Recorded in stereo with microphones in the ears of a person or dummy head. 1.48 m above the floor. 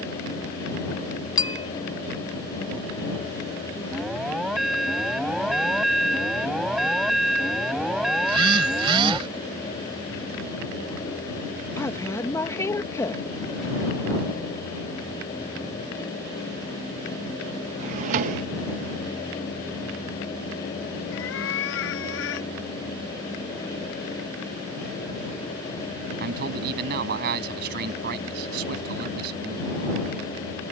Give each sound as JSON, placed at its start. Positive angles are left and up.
{"t": 1.4, "sound": "a bell", "side_deg": 20}
{"t": 3.9, "sound": "an alarm", "side_deg": 0}
{"t": 8.2, "sound": "a phone buzzing", "side_deg": -30}
{"t": 11.8, "sound": "a woman speaking", "side_deg": 15}
{"t": 17.8, "sound": "a drawer", "side_deg": -45}
{"t": 21.1, "sound": "a cat meowing", "side_deg": 75}
{"t": 26.2, "sound": "a man speaking", "side_deg": -55}